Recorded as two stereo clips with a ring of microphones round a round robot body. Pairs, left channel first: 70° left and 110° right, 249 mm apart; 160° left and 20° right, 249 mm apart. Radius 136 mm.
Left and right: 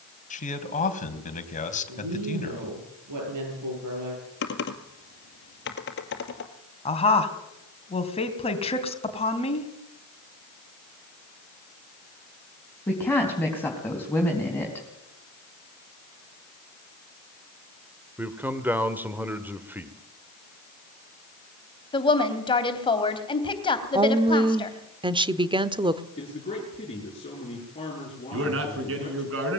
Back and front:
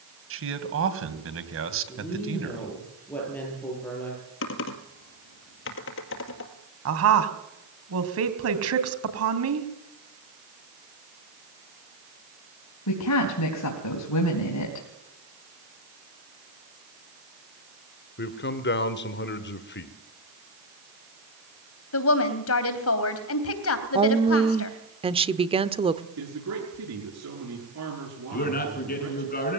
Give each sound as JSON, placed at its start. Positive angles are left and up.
{"t": 0.3, "sound": "a man speaking", "azimuth_deg": 10, "distance_m": 3.0}
{"t": 1.9, "sound": "a woman speaking", "azimuth_deg": -120, "distance_m": 10.0}
{"t": 4.4, "sound": "typing on a keyboard", "azimuth_deg": 115, "distance_m": 2.0}
{"t": 6.8, "sound": "a woman speaking", "azimuth_deg": 0, "distance_m": 3.0}
{"t": 12.9, "sound": "a woman speaking", "azimuth_deg": 150, "distance_m": 3.5}
{"t": 18.2, "sound": "a man speaking", "azimuth_deg": 165, "distance_m": 1.6}
{"t": 21.9, "sound": "a woman speaking", "azimuth_deg": 135, "distance_m": 3.0}
{"t": 23.9, "sound": "a woman speaking", "azimuth_deg": -65, "distance_m": 1.2}
{"t": 26.2, "sound": "a man speaking", "azimuth_deg": 0, "distance_m": 6.5}
{"t": 28.3, "sound": "a man speaking", "azimuth_deg": -150, "distance_m": 5.5}